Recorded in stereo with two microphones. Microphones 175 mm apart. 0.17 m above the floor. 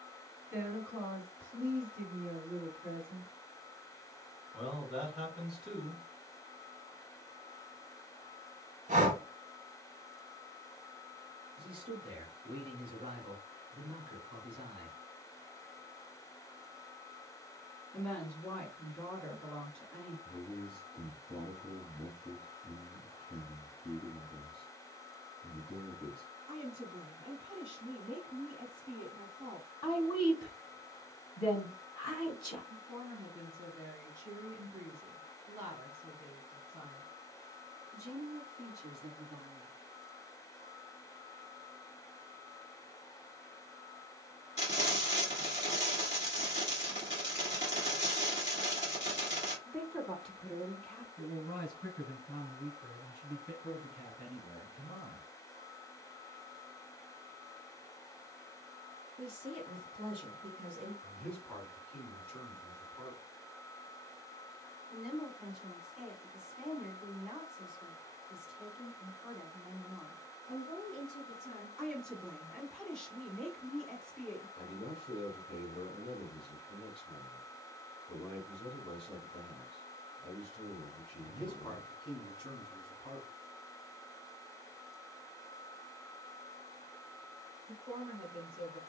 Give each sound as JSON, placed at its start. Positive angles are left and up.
{"t": 0.5, "sound": "a woman speaking", "side_deg": -15, "distance_m": 2.0}
{"t": 4.5, "sound": "a man speaking", "side_deg": -5, "distance_m": 1.8}
{"t": 8.9, "sound": "breathing", "side_deg": -45, "distance_m": 0.6}
{"t": 11.6, "sound": "a man speaking", "side_deg": -30, "distance_m": 1.4}
{"t": 17.9, "sound": "a woman speaking", "side_deg": 5, "distance_m": 1.5}
{"t": 20.2, "sound": "a man speaking", "side_deg": 35, "distance_m": 1.4}
{"t": 26.5, "sound": "a woman speaking", "side_deg": -35, "distance_m": 1.4}
{"t": 29.8, "sound": "a woman speaking", "side_deg": 25, "distance_m": 1.4}
{"t": 32.7, "sound": "a woman speaking", "side_deg": -15, "distance_m": 1.4}
{"t": 37.9, "sound": "a woman speaking", "side_deg": 20, "distance_m": 1.5}
{"t": 44.6, "sound": "frying", "side_deg": 35, "distance_m": 1.8}
{"t": 49.6, "sound": "a woman speaking", "side_deg": 5, "distance_m": 1.2}
{"t": 51.2, "sound": "a man speaking", "side_deg": 15, "distance_m": 1.3}
{"t": 53.6, "sound": "a man speaking", "side_deg": 20, "distance_m": 1.3}
{"t": 59.2, "sound": "a woman speaking", "side_deg": -35, "distance_m": 1.7}
{"t": 61.0, "sound": "a man speaking", "side_deg": 5, "distance_m": 1.9}
{"t": 64.9, "sound": "a woman speaking", "side_deg": -5, "distance_m": 1.2}
{"t": 70.5, "sound": "a woman speaking", "side_deg": -20, "distance_m": 1.5}
{"t": 71.8, "sound": "a woman speaking", "side_deg": 5, "distance_m": 1.1}
{"t": 74.6, "sound": "a man speaking", "side_deg": 25, "distance_m": 1.6}
{"t": 81.2, "sound": "a man speaking", "side_deg": 25, "distance_m": 1.6}
{"t": 87.7, "sound": "a woman speaking", "side_deg": -35, "distance_m": 1.6}